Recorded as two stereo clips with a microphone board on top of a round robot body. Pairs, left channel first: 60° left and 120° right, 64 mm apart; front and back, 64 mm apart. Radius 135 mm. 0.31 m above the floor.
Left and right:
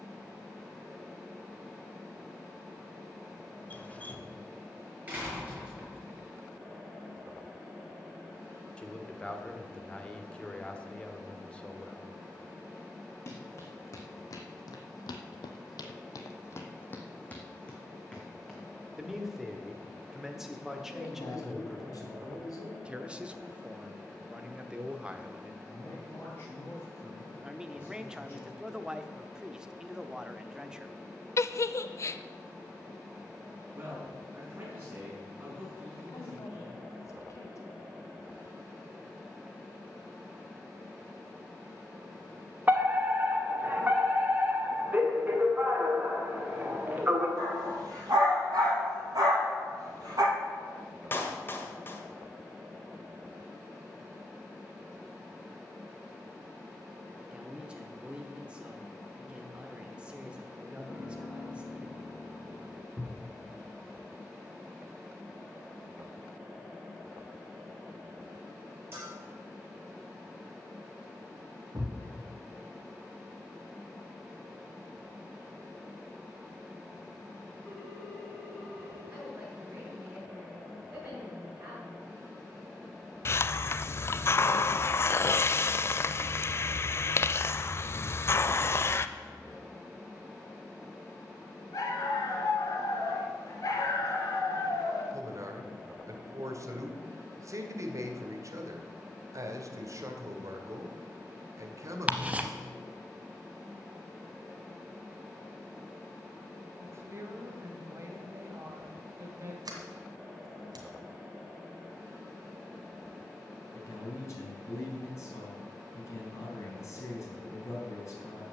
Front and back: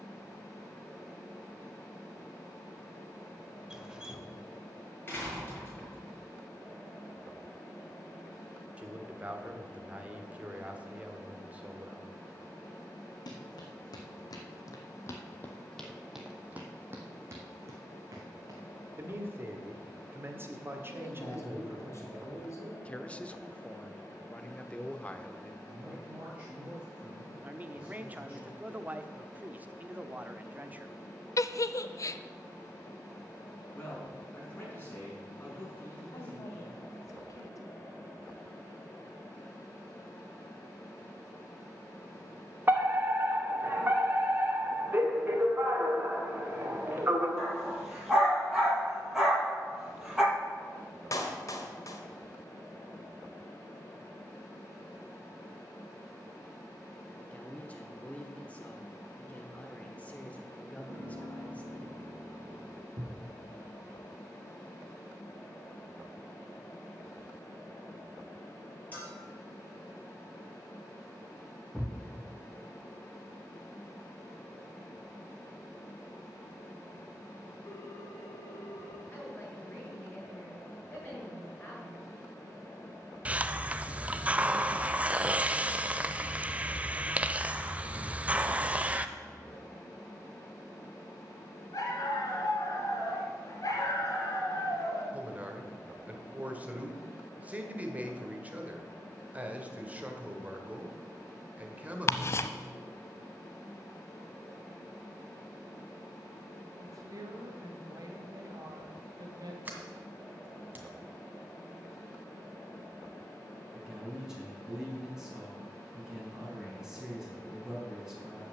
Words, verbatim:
Did you look about her with the naive curiosity I remember so well? The mu theory commences by changing its order. Terraces were formed running up the Ohio in Armenian rain charm is to throw the wife of a priest into the water and drench her. Well, I'm afraid to say, I hope you do as well. Seem to be made for each other, as do Chateau Margaux and Camelot. Clearer and whiter they are, the better. If the Norwegian believing in song began uttering a series of reverberant cries.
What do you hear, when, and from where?
3.7 s dripping: 110° left, 1.2 m
5.1 s a door slam: 60° right, 6 m
8.8 s a man speaking: 125° left, 1.7 m
13.3 s running footsteps: 10° left, 2.5 m; by 18.7 s 140° left, 3 m
19.0 s a man speaking: 160° left, 1.8 m
20.8 s a man speaking: 40° left, 3 m
22.9 s a man speaking: 60° right, 1.1 m
25.6 s a man speaking: 115° left, 3 m
27.4 s a man speaking: 175° left, 1.0 m
31.4 s a giggle: 25° left, 0.7 m
33.7 s a man speaking: 60° right, 6 m
36.1 s a woman speaking: 25° left, 2.5 m
42.7 s a fire alarm: 155° right, 2.5 m
47.4 s a dog barking: 95° right, 4.5 m
51.1 s a clap: 10° left, 2 m
57.2 s a man speaking: 55° right, 1.4 m
60.9 s a piano: 125° left, 4 m
63.0 s a thud: 155° left, 2 m
68.9 s a bell: 65° right, 4 m
71.7 s a thud: 75° right, 6 m
77.7 s a ringtone: 30° right, 3.5 m
79.1 s a woman speaking: 70° right, 6.5 m
83.2 s a hiss: 110° left, 0.5 m
91.7 s a dog barking: 30° left, 2 m
95.1 s a man speaking: 120° right, 1.8 m
102.1 s ticking: 50° right, 0.5 m
106.8 s a woman speaking: 160° right, 2.5 m
109.7 s a sliding door: 115° right, 2.0 m
113.7 s a man speaking: 100° left, 4.5 m